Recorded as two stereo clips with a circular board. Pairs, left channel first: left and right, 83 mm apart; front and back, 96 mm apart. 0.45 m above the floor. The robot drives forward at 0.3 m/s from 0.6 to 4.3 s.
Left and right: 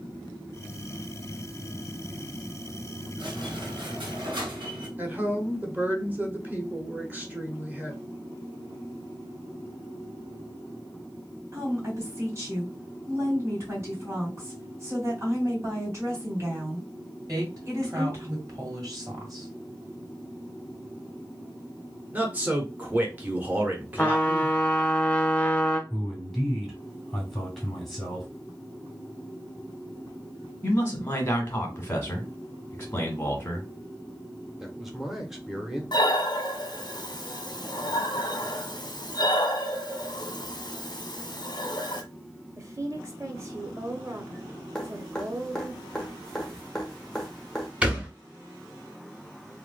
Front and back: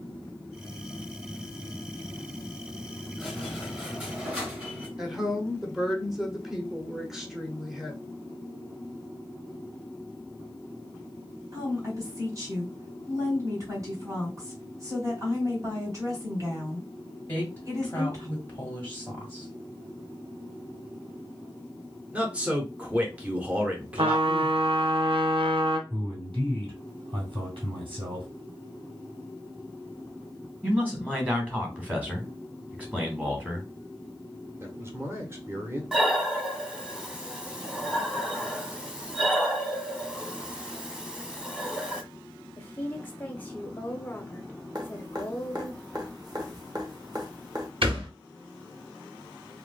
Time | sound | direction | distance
3.2 | a squeak | 90° right | 1.5 m
5.0 | a woman speaking | 105° right | 0.9 m
11.5 | a woman speaking | 135° right | 1.7 m
17.3 | a woman speaking | 65° right | 1.8 m
22.1 | a man speaking | 125° right | 0.7 m
24.0 | a trumpet | 160° left | 0.5 m
25.9 | a man speaking | 175° left | 1.9 m
30.6 | a man speaking | 125° left | 1.1 m
34.6 | a man speaking | 175° right | 0.8 m
35.9 | breathing | 100° left | 0.6 m
42.6 | a woman speaking | 60° right | 0.9 m
44.8 | dripping | 170° left | 0.9 m
47.8 | a thud | 165° right | 1.4 m